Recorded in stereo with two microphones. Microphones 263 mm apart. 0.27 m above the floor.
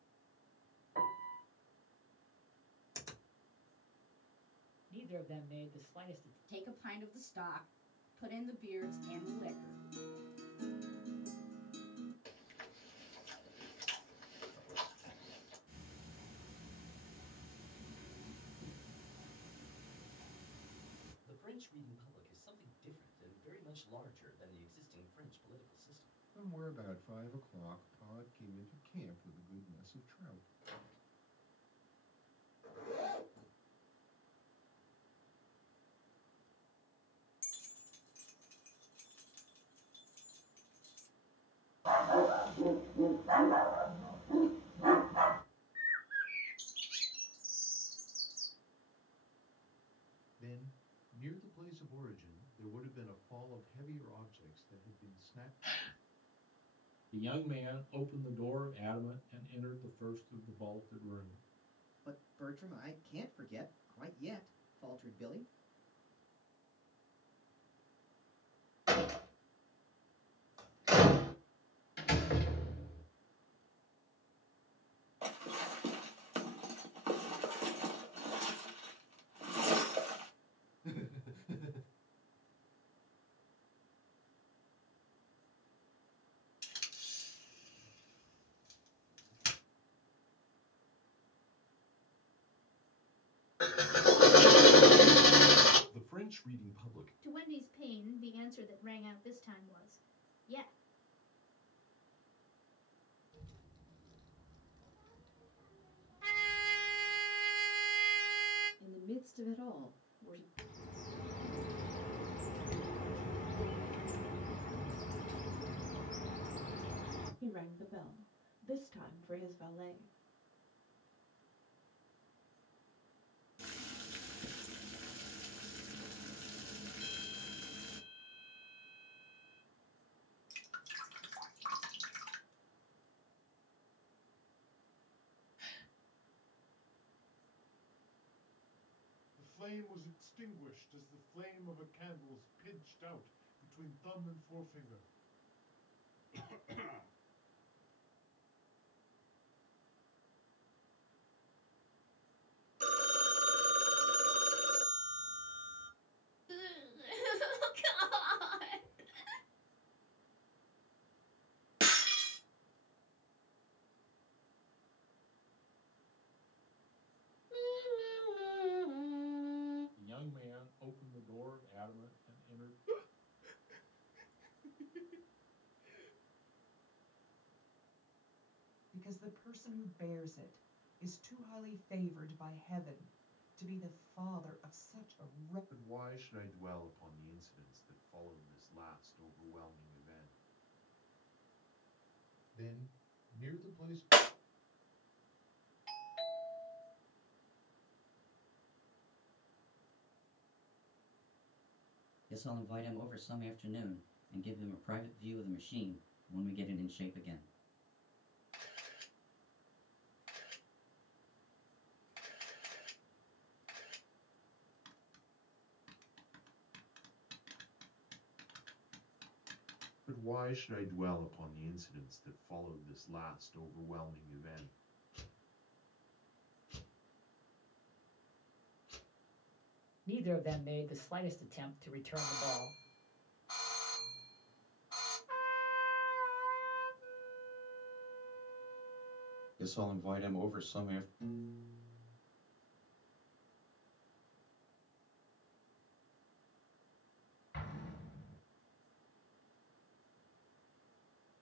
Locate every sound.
0.9 s a piano: 30° right (ahead or behind), 1.7 m
3.0 s a finger snap: 15° right (ahead or behind), 1.1 m
4.9 s a man speaking: 30° right (ahead or behind), 1.0 m
6.5 s a woman speaking: 40° right (ahead or behind), 1.4 m
8.8 s a guitar: 75° right (ahead or behind), 0.7 m
12.2 s chewing: 30° left (ahead or behind), 1.5 m
15.7 s ticking: 35° right (ahead or behind), 1.0 m
21.2 s a man speaking: 20° left (ahead or behind), 2 m
26.4 s a man speaking: 5° left (ahead or behind), 1.2 m
30.6 s a microwave: 35° right (ahead or behind), 1.3 m
32.6 s a zipper: 45° left (ahead or behind), 1.2 m
37.4 s keys jangling: 10° left (ahead or behind), 1.3 m
41.9 s a dog barking: 25° right (ahead or behind), 0.6 m
45.8 s a bird: 85° right, 0.7 m
50.4 s a man speaking: 5° right (ahead or behind), 1.8 m
55.6 s a gasp: 30° left (ahead or behind), 0.6 m
57.1 s a man speaking: 30° right (ahead or behind), 1.2 m
62.0 s a man speaking: centre (ahead or behind), 1.3 m
68.9 s a door slam: 15° right (ahead or behind), 1.0 m
72.0 s a door slam: 40° left (ahead or behind), 0.9 m
75.2 s dishes clattering: 25° right (ahead or behind), 0.9 m
80.8 s laughter: 20° right (ahead or behind), 1.9 m
86.6 s tape being pulled: 35° left (ahead or behind), 1.8 m
93.6 s a drill: 55° left (ahead or behind), 0.6 m
95.9 s a man speaking: centre (ahead or behind), 1.8 m
97.2 s a woman speaking: 30° left (ahead or behind), 1.1 m
103.3 s a child speaking: 15° right (ahead or behind), 0.5 m
106.2 s a trumpet: 20° left (ahead or behind), 1.8 m
108.8 s a woman speaking: 40° left (ahead or behind), 1.4 m
110.6 s a bird: 30° left (ahead or behind), 0.6 m
117.4 s a woman speaking: 25° right (ahead or behind), 1.4 m
123.6 s boiling: 55° right (ahead or behind), 1.1 m
127.0 s a bell: 25° right (ahead or behind), 1.5 m
130.5 s dripping: 30° right (ahead or behind), 1.0 m
135.6 s a gasp: 35° left (ahead or behind), 1.7 m
139.4 s a man speaking: 30° left (ahead or behind), 1.8 m
146.3 s a cough: 30° right (ahead or behind), 1.7 m
152.8 s a phone ringing: 30° right (ahead or behind), 0.6 m
156.5 s crying: centre (ahead or behind), 1.8 m
161.8 s breaking glass: 55° right (ahead or behind), 0.8 m
167.5 s singing: 15° left (ahead or behind), 1.5 m
170.0 s a man speaking: 15° right (ahead or behind), 1.1 m
172.9 s a giggle: 35° right (ahead or behind), 0.6 m
178.9 s a woman speaking: 10° right (ahead or behind), 1.2 m
185.7 s a man speaking: 15° right (ahead or behind), 1.5 m
192.5 s a man speaking: 20° left (ahead or behind), 1.9 m
194.1 s breaking glass: 50° right (ahead or behind), 1.1 m
195.9 s a doorbell: centre (ahead or behind), 1.8 m
202.3 s a man speaking: 25° left (ahead or behind), 1.7 m
208.5 s a camera shutter: 20° right (ahead or behind), 1.8 m
214.8 s tapping: 65° right (ahead or behind), 0.9 m
220.1 s a man speaking: 15° left (ahead or behind), 1.4 m
224.6 s a whoosh: 65° left (ahead or behind), 0.9 m
230.1 s a man speaking: 10° left (ahead or behind), 0.9 m
232.2 s a doorbell: 15° left (ahead or behind), 2.5 m
235.3 s a trumpet: 15° left (ahead or behind), 1.3 m
237.0 s a flute: 25° left (ahead or behind), 0.7 m
239.6 s a man speaking: 20° right (ahead or behind), 1.0 m
241.2 s a piano: 20° right (ahead or behind), 1.6 m
247.5 s an explosion: 40° left (ahead or behind), 0.9 m